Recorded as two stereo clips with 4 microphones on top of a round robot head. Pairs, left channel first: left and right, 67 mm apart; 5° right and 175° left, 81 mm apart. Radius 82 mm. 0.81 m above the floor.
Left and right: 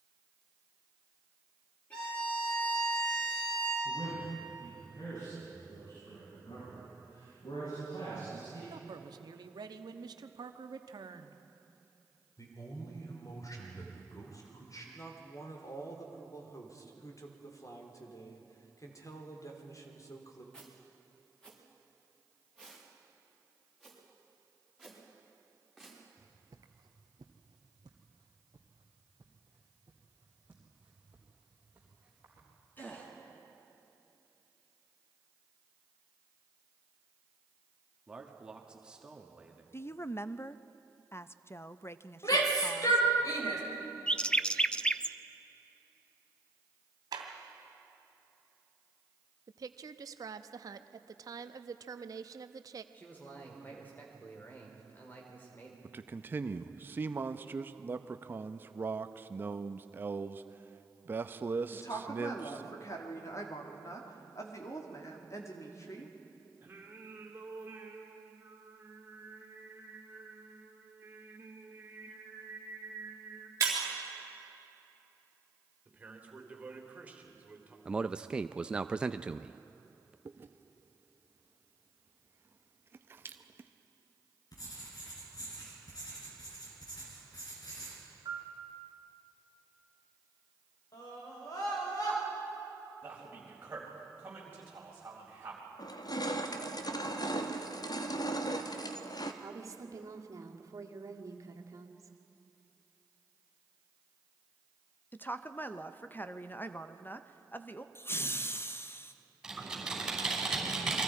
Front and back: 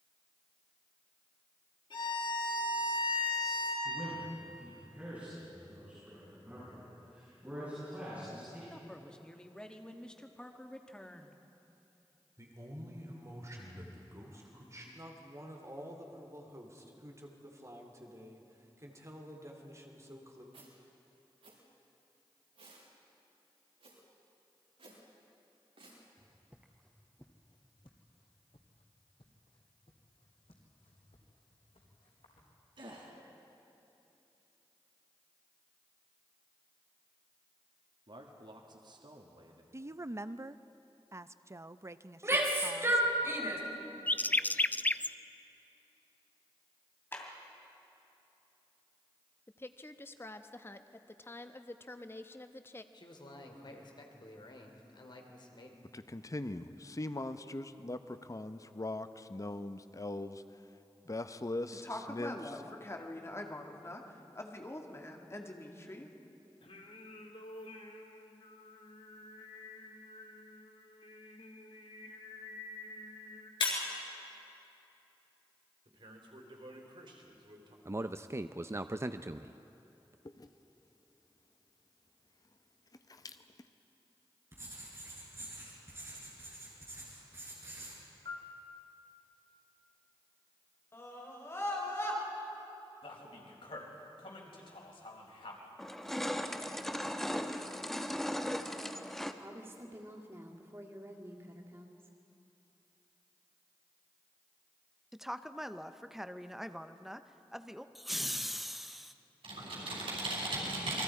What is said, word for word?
Women, in comparison, are the most frank and outward, whereas the class is the supper was nearly ready when Mister Parker returned. The only emotion that the ghost could show. Not one of all the noble hosts who took the flag today can tell the definition so clearly. Large blocks of stone lay there. Do you remember? Asked Joe, breaking a short pause. Mister Enos! The picture describes the hunt at the time of the termination of the chain. She was lying quite respectably arranged, unlike Miss Maiden. But to continue, sea monsters, leprechauns, rocks, gnomes, elves, basilisks, Talk of nymphs. My love for Katerina Ivanovna, of the old man and Dmitri. Were devoted Christians who had taught. A mode of escape was now presented to me. That'll be your Kurt, coming to tell us how it happened. I'll be slipping off now before your revenue cutter comes. To talk of my love for Katerina Ivanovna, of the old...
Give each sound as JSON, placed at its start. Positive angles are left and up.
{"t": 1.9, "sound": "a violin", "azimuth_deg": 15, "distance_m": 5.5}
{"t": 3.9, "sound": "a man speaking", "azimuth_deg": 100, "distance_m": 9.0}
{"t": 8.7, "sound": "a man speaking", "azimuth_deg": -85, "distance_m": 1.2}
{"t": 12.4, "sound": "a man speaking", "azimuth_deg": 120, "distance_m": 2.5}
{"t": 14.9, "sound": "a man speaking", "azimuth_deg": 125, "distance_m": 3.0}
{"t": 20.5, "sound": "footsteps", "azimuth_deg": 170, "distance_m": 4.5}
{"t": 26.2, "sound": "footsteps", "azimuth_deg": -130, "distance_m": 1.2}
{"t": 32.8, "sound": "a gasp", "azimuth_deg": 150, "distance_m": 4.0}
{"t": 38.1, "sound": "a man speaking", "azimuth_deg": -165, "distance_m": 1.8}
{"t": 39.7, "sound": "a woman speaking", "azimuth_deg": 130, "distance_m": 0.6}
{"t": 42.2, "sound": "a shout", "azimuth_deg": 115, "distance_m": 4.5}
{"t": 44.1, "sound": "a bird", "azimuth_deg": 35, "distance_m": 0.6}
{"t": 47.1, "sound": "a clap", "azimuth_deg": -70, "distance_m": 2.5}
{"t": 49.5, "sound": "a woman speaking", "azimuth_deg": -65, "distance_m": 0.9}
{"t": 52.9, "sound": "a man speaking", "azimuth_deg": 20, "distance_m": 3.0}
{"t": 55.8, "sound": "a man speaking", "azimuth_deg": -40, "distance_m": 0.8}
{"t": 61.7, "sound": "a woman speaking", "azimuth_deg": 50, "distance_m": 2.0}
{"t": 66.6, "sound": "singing", "azimuth_deg": -25, "distance_m": 1.7}
{"t": 73.6, "sound": "breaking glass", "azimuth_deg": -35, "distance_m": 3.5}
{"t": 75.8, "sound": "a man speaking", "azimuth_deg": -160, "distance_m": 3.5}
{"t": 77.8, "sound": "a man speaking", "azimuth_deg": -160, "distance_m": 0.5}
{"t": 80.2, "sound": "chewing", "azimuth_deg": -40, "distance_m": 0.8}
{"t": 84.5, "sound": "writing", "azimuth_deg": 115, "distance_m": 5.5}
{"t": 88.2, "sound": "a piano", "azimuth_deg": -45, "distance_m": 3.5}
{"t": 90.9, "sound": "a scream", "azimuth_deg": 50, "distance_m": 4.0}
{"t": 93.0, "sound": "a man speaking", "azimuth_deg": -25, "distance_m": 4.0}
{"t": 95.8, "sound": "crushing", "azimuth_deg": 80, "distance_m": 1.1}
{"t": 99.4, "sound": "a woman speaking", "azimuth_deg": -125, "distance_m": 2.0}
{"t": 105.1, "sound": "a woman speaking", "azimuth_deg": 95, "distance_m": 0.9}
{"t": 108.0, "sound": "laughter", "azimuth_deg": 85, "distance_m": 0.7}
{"t": 109.4, "sound": "typing on a keyboard", "azimuth_deg": -175, "distance_m": 6.0}